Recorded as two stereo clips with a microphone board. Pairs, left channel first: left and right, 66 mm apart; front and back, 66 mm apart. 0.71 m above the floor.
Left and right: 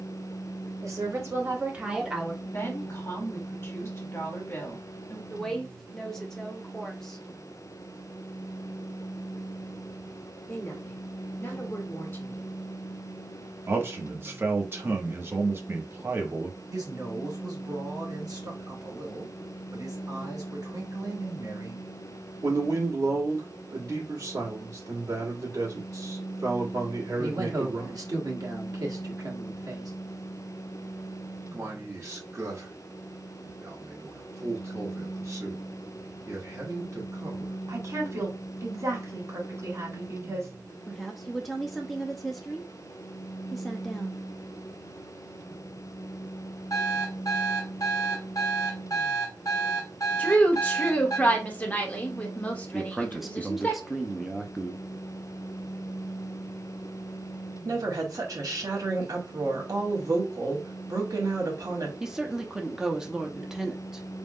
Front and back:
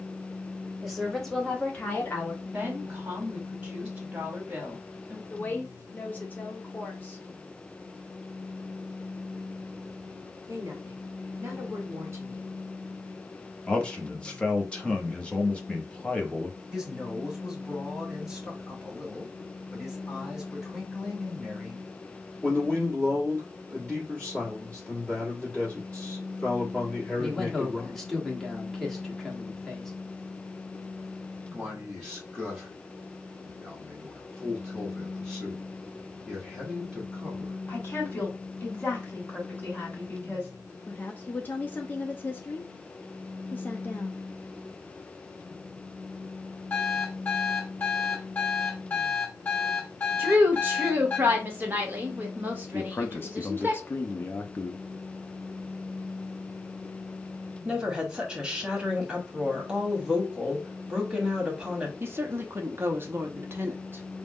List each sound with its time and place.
0.8 s a woman speaking: 95° right, 1.6 m; by 2.3 s 10° left, 1.2 m
2.4 s a woman speaking: 120° left, 1.6 m
5.3 s a woman speaking: 20° left, 0.9 m
10.5 s a woman speaking: 130° left, 1.6 m
13.7 s a man speaking: 65° right, 0.9 m
16.7 s a man speaking: 100° right, 2 m
22.4 s a man speaking: 75° right, 1.7 m
27.2 s a man speaking: 85° right, 1.4 m
31.5 s a man speaking: 90° right, 1.5 m
37.7 s a woman speaking: 55° right, 2 m
40.9 s a woman speaking: straight ahead, 0.5 m
46.7 s an alarm clock: 60° left, 1.0 m
50.2 s a woman speaking: 140° left, 1.1 m
52.7 s a man speaking: 5° right, 0.5 m
57.6 s a woman speaking: 105° right, 1.6 m
62.0 s a woman speaking: 165° right, 0.6 m